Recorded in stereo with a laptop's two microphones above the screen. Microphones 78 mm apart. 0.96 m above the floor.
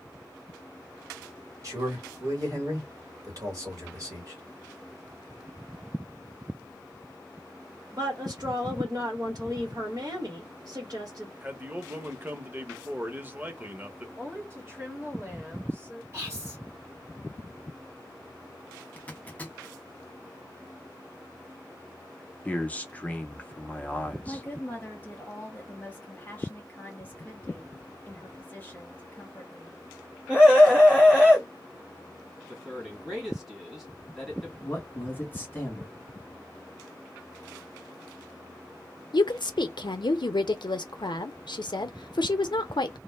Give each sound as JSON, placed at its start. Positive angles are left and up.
{"t": 1.6, "sound": "a man speaking", "side_deg": -45, "distance_m": 1.3}
{"t": 7.9, "sound": "a woman speaking", "side_deg": -55, "distance_m": 1.1}
{"t": 11.4, "sound": "a man speaking", "side_deg": -25, "distance_m": 0.7}
{"t": 14.2, "sound": "a woman speaking", "side_deg": -30, "distance_m": 1.2}
{"t": 16.1, "sound": "whispering", "side_deg": -35, "distance_m": 1.3}
{"t": 19.0, "sound": "a zipper", "side_deg": 20, "distance_m": 0.5}
{"t": 22.4, "sound": "a man speaking", "side_deg": 20, "distance_m": 0.6}
{"t": 24.3, "sound": "a woman speaking", "side_deg": 25, "distance_m": 1.1}
{"t": 30.3, "sound": "a scream", "side_deg": -15, "distance_m": 0.7}
{"t": 32.5, "sound": "a man speaking", "side_deg": 0, "distance_m": 1.5}
{"t": 34.6, "sound": "a man speaking", "side_deg": 25, "distance_m": 1.1}
{"t": 39.1, "sound": "a woman speaking", "side_deg": 75, "distance_m": 0.6}